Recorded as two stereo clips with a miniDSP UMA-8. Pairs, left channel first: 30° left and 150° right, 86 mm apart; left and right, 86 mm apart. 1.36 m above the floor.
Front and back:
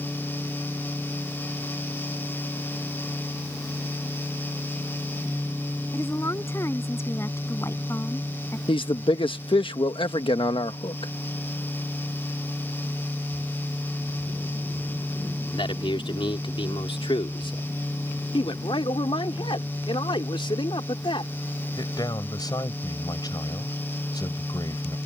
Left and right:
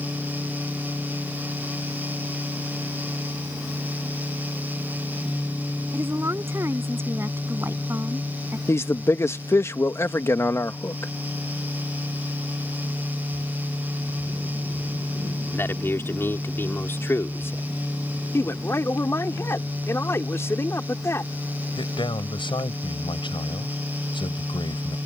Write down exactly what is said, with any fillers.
It is a long time since we left the white fawn. He's the biggest fish we'll ever get on our hook. That appears to me to be most true, he said. He went right over my head, and I was sitting up at that. Get down beside me, my child, said the grave man.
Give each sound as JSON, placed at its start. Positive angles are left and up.
{"t": 5.9, "sound": "a woman speaking", "azimuth_deg": -30}
{"t": 8.7, "sound": "a man speaking", "azimuth_deg": 30}
{"t": 15.5, "sound": "a man speaking", "azimuth_deg": 30}
{"t": 18.3, "sound": "a man speaking", "azimuth_deg": 30}
{"t": 21.8, "sound": "a man speaking", "azimuth_deg": 70}